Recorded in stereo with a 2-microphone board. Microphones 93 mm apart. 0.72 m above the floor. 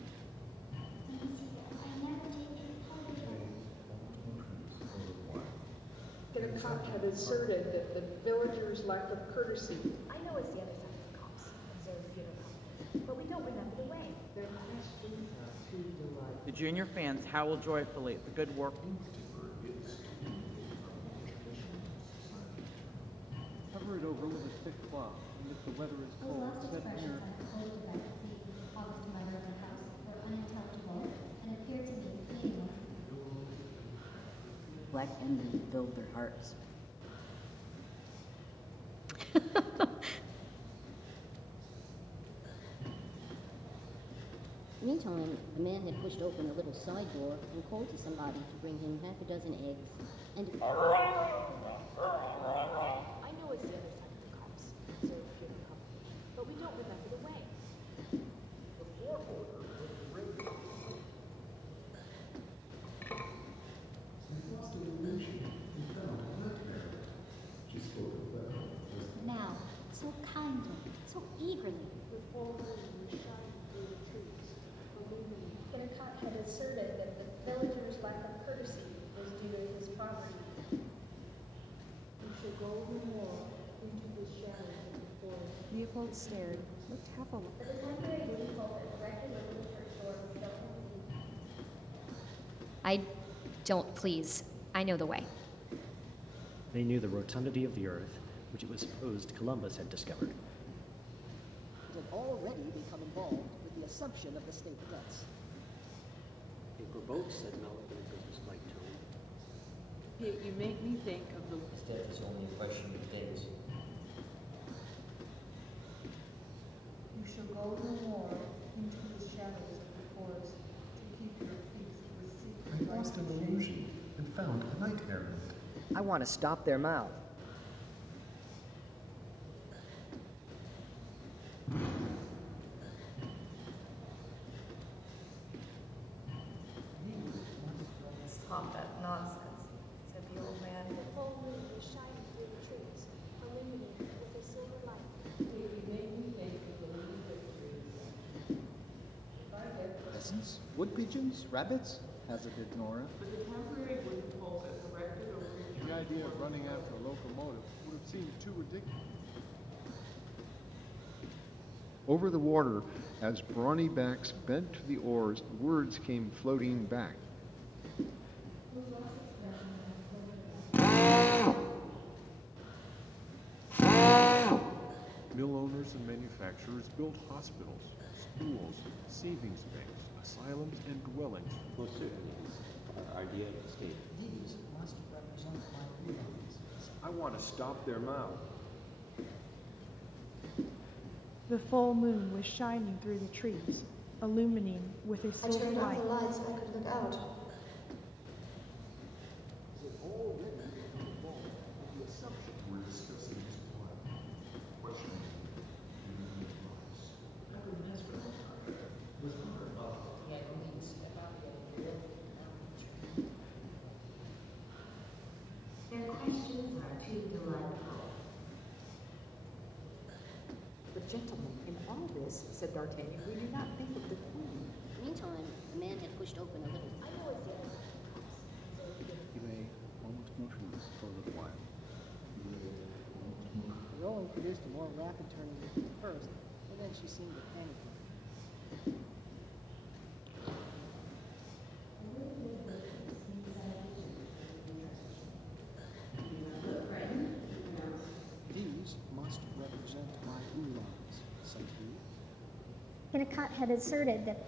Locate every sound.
1.1 s a woman speaking: 65° left (ahead or behind), 6.5 m
3.2 s a man speaking: 25° right (ahead or behind), 4 m
6.3 s a woman speaking: 65° left (ahead or behind), 2.5 m
10.1 s a woman speaking: 30° left (ahead or behind), 2.5 m
14.3 s a woman speaking: 40° left (ahead or behind), 2.5 m
16.5 s a woman speaking: 25° right (ahead or behind), 0.6 m
18.8 s a man speaking: 5° left (ahead or behind), 7 m
23.7 s a man speaking: 55° right (ahead or behind), 1.0 m
26.2 s a woman speaking: 60° left (ahead or behind), 5 m
33.0 s a man speaking: 35° left (ahead or behind), 9 m
34.9 s a man speaking: 35° left (ahead or behind), 1.4 m
39.1 s a giggle: 5° right (ahead or behind), 0.5 m
44.8 s a woman speaking: 55° right (ahead or behind), 0.8 m
50.6 s a dog barking: 60° left (ahead or behind), 1.4 m
53.2 s a woman speaking: 55° right (ahead or behind), 1.8 m
58.8 s a man speaking: 5° right (ahead or behind), 3.5 m
60.4 s dishes clattering: 20° left (ahead or behind), 2 m
64.3 s a man speaking: 85° left, 9 m
69.2 s a woman speaking: 60° right (ahead or behind), 1.6 m
72.1 s a woman speaking: 65° left (ahead or behind), 2.5 m
75.7 s a woman speaking: 65° right (ahead or behind), 3.5 m
82.2 s a woman speaking: 75° right (ahead or behind), 2.5 m
85.7 s a woman speaking: 35° right (ahead or behind), 0.8 m
87.6 s a woman speaking: 35° right (ahead or behind), 4 m
92.8 s a woman speaking: centre (ahead or behind), 0.7 m
96.7 s a man speaking: 10° right (ahead or behind), 0.7 m
101.9 s a man speaking: 50° right (ahead or behind), 1.1 m
106.8 s a man speaking: 15° right (ahead or behind), 2 m
110.2 s a woman speaking: centre (ahead or behind), 1.3 m
111.7 s a man speaking: 75° right (ahead or behind), 3.5 m
117.1 s a woman speaking: 35° right (ahead or behind), 4 m
122.7 s a man speaking: 40° right (ahead or behind), 3.5 m
125.9 s a man speaking: 30° right (ahead or behind), 0.5 m
131.7 s an explosion: 25° left (ahead or behind), 8 m
136.9 s a man speaking: 45° right (ahead or behind), 3.5 m
138.3 s a woman speaking: 25° left (ahead or behind), 3.5 m
140.9 s a woman speaking: 55° right (ahead or behind), 2.5 m
145.5 s a woman speaking: 60° right (ahead or behind), 3.5 m
150.1 s a man speaking: 50° left (ahead or behind), 1.1 m
153.2 s a woman speaking: 15° right (ahead or behind), 6.5 m
155.8 s a man speaking: 50° left (ahead or behind), 0.9 m
162.1 s a man speaking: 15° right (ahead or behind), 0.6 m
168.7 s a woman speaking: 80° right, 9.5 m
170.7 s a drill: 20° left (ahead or behind), 1.1 m
175.3 s a man speaking: 30° right (ahead or behind), 0.8 m
181.8 s a man speaking: 55° right (ahead or behind), 1.1 m
184.1 s a man speaking: 55° left (ahead or behind), 3.5 m
187.0 s a man speaking: 25° left (ahead or behind), 1.7 m
191.5 s a woman speaking: 20° left (ahead or behind), 0.8 m
195.4 s a woman speaking: 45° left (ahead or behind), 3.5 m
199.8 s a man speaking: 45° right (ahead or behind), 2 m
202.6 s a man speaking: 50° right (ahead or behind), 7 m
207.5 s a man speaking: 65° left (ahead or behind), 8.5 m
210.2 s a man speaking: 70° left (ahead or behind), 4.5 m
215.9 s a woman speaking: 20° left (ahead or behind), 8.5 m
220.9 s a woman speaking: 30° left (ahead or behind), 2.5 m
225.0 s a woman speaking: 5° right (ahead or behind), 1.7 m
227.0 s a woman speaking: 60° left (ahead or behind), 2.5 m
229.3 s a man speaking: 15° right (ahead or behind), 1.2 m
232.3 s a man speaking: 50° right (ahead or behind), 6.5 m
233.9 s a man speaking: 50° right (ahead or behind), 1.1 m
240.3 s a drawer: 55° right (ahead or behind), 5.5 m
242.0 s a woman speaking: 55° left (ahead or behind), 6.5 m
246.2 s a woman speaking: 75° left (ahead or behind), 8 m
248.4 s a man speaking: 60° right (ahead or behind), 1.4 m
253.1 s a woman speaking: 30° right (ahead or behind), 0.7 m